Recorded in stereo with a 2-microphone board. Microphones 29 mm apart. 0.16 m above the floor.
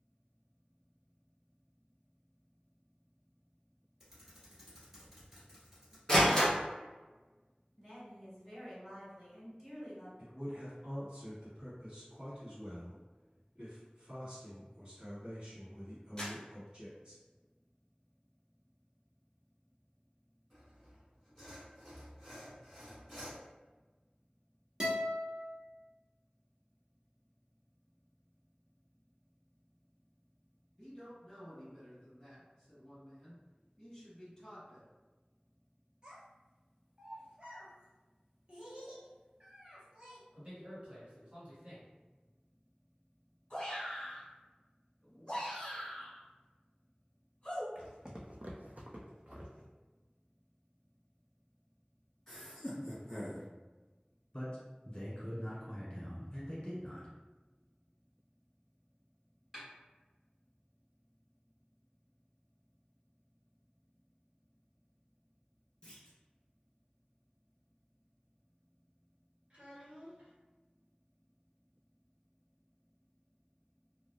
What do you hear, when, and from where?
4.0 s typing on a keyboard: 5° right (ahead or behind), 1.3 m
6.1 s a door slam: 15° left (ahead or behind), 1.8 m
7.8 s a woman speaking: 10° right (ahead or behind), 1.7 m
10.2 s a man speaking: 30° right (ahead or behind), 1.3 m
16.2 s crumpling: 15° left (ahead or behind), 0.9 m
20.5 s sawing: 5° right (ahead or behind), 1.5 m
24.8 s a guitar: 30° right (ahead or behind), 0.9 m
30.8 s a man speaking: 20° left (ahead or behind), 1.9 m
36.0 s a child speaking: 30° right (ahead or behind), 1.6 m
40.3 s a man speaking: 45° right (ahead or behind), 1.4 m
43.5 s a shout: 20° left (ahead or behind), 1.2 m
47.8 s footsteps: 15° right (ahead or behind), 1.0 m; by 49.7 s 30° right (ahead or behind), 1.6 m
52.3 s laughter: 10° left (ahead or behind), 1.5 m
54.3 s a man speaking: 20° left (ahead or behind), 1.3 m
59.5 s a snare drum: centre (ahead or behind), 1.5 m
65.8 s a clunk: 25° left (ahead or behind), 1.1 m
69.5 s a child speaking: 40° right (ahead or behind), 1.3 m